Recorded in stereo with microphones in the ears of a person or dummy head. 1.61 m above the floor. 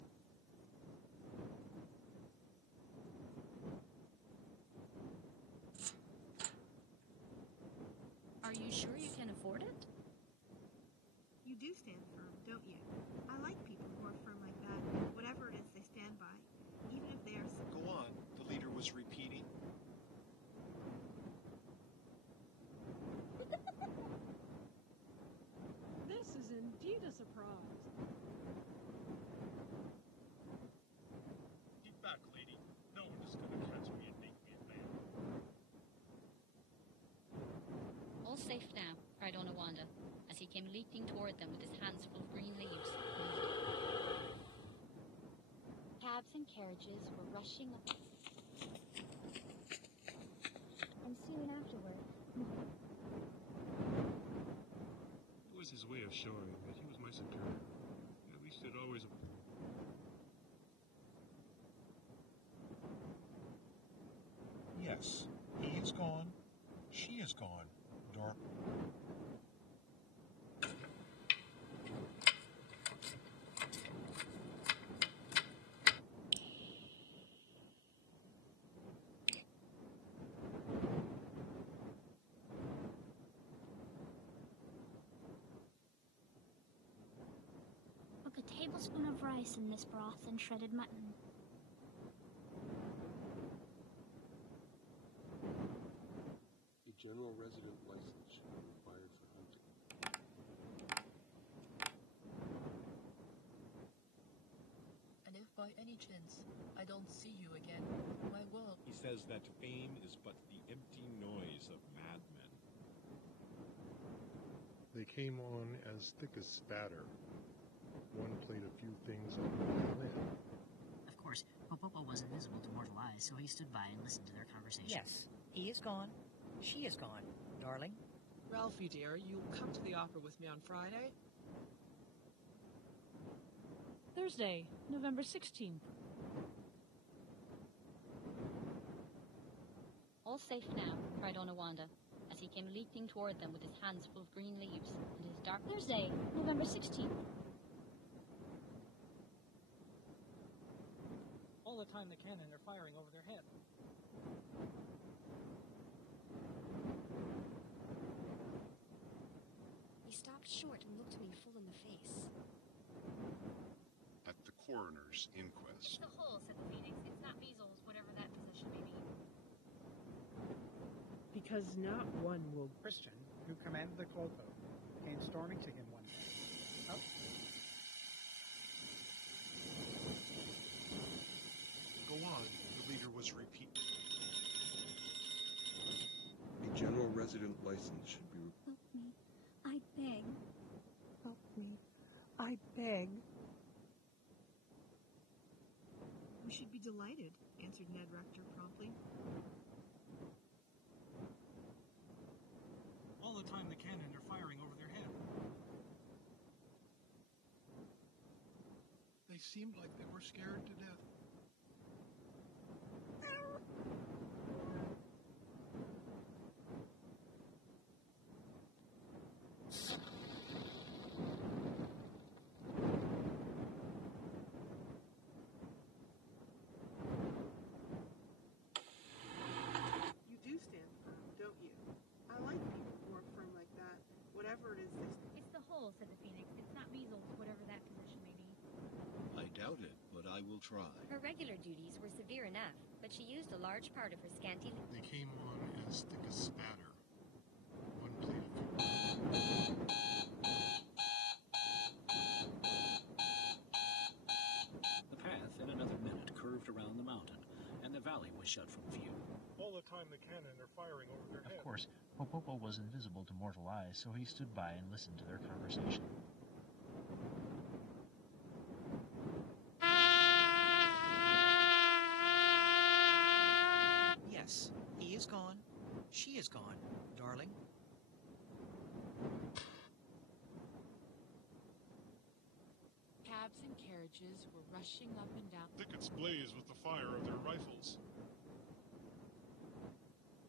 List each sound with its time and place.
5.7 s a cupboard door: 45° right (ahead or behind)
8.4 s a woman speaking: 70° right (ahead or behind)
11.4 s a woman speaking: 50° left (ahead or behind)
17.7 s a man speaking: 70° left (ahead or behind)
23.4 s a giggle: 20° left (ahead or behind)
26.0 s a woman speaking: 65° right (ahead or behind)
31.8 s a man speaking: 70° left (ahead or behind)
38.2 s a woman speaking: 45° right (ahead or behind)
42.5 s breathing: 20° left (ahead or behind)
46.0 s a woman speaking: 30° left (ahead or behind)
47.9 s running footsteps: 60° left (ahead or behind); by 50.9 s 25° left (ahead or behind)
51.0 s a woman speaking: 25° left (ahead or behind)
55.5 s a man speaking: 60° left (ahead or behind)
59.2 s knocking: 75° left (ahead or behind)
64.8 s a man speaking: 35° left (ahead or behind)
70.6 s chopping: 50° left (ahead or behind)
76.3 s dripping: 10° right (ahead or behind)
88.2 s a woman speaking: 65° right (ahead or behind)
96.8 s a man speaking: 30° left (ahead or behind)
99.9 s tapping: 10° right (ahead or behind)
105.2 s a woman speaking: 55° left (ahead or behind)
108.9 s a man speaking: 50° left (ahead or behind)
114.9 s a man speaking: 15° left (ahead or behind)
121.1 s a man speaking: 70° left (ahead or behind)
124.8 s a man speaking: 15° left (ahead or behind)
128.5 s a woman speaking: 90° right
134.2 s a woman speaking: 20° right (ahead or behind)
140.2 s a woman speaking: 25° right (ahead or behind)
145.7 s a woman speaking: 25° left (ahead or behind)
151.7 s a man speaking: 20° left (ahead or behind)
160.1 s a woman speaking: 65° left (ahead or behind)
164.2 s a man speaking: 85° right
165.8 s a woman speaking: 90° left
171.3 s a woman speaking: 40° left (ahead or behind)
172.8 s a man speaking: 15° right (ahead or behind)
176.0 s a running tap: 10° right (ahead or behind)
182.1 s a man speaking: 80° right
183.8 s a phone ringing: 25° right (ahead or behind)
186.6 s a man speaking: 55° left (ahead or behind)
188.7 s a woman speaking: 75° left (ahead or behind)
191.2 s a woman speaking: 15° left (ahead or behind)
196.4 s a woman speaking: 40° left (ahead or behind)
203.2 s a man speaking: 60° left (ahead or behind)
209.3 s a man speaking: 80° right
213.2 s a cat meowing: 15° left (ahead or behind)
219.7 s an explosion: 20° left (ahead or behind)
228.8 s a sliding door: 35° right (ahead or behind)
230.3 s a woman speaking: 60° left (ahead or behind)
235.4 s a woman speaking: 55° right (ahead or behind)
239.3 s a man speaking: 75° left (ahead or behind)
241.1 s a woman speaking: 35° right (ahead or behind)
244.9 s a man speaking: 75° left (ahead or behind)
248.8 s an alarm clock: 85° left
255.1 s a man speaking: 65° left (ahead or behind)
259.6 s a man speaking: 10° right (ahead or behind)
261.4 s a man speaking: 5° left (ahead or behind)
269.8 s a trumpet: 70° left (ahead or behind)
274.2 s a man speaking: 75° right (ahead or behind)
279.6 s a gunshot: 80° left
283.2 s a woman speaking: 55° left (ahead or behind)
285.8 s a man speaking: 80° right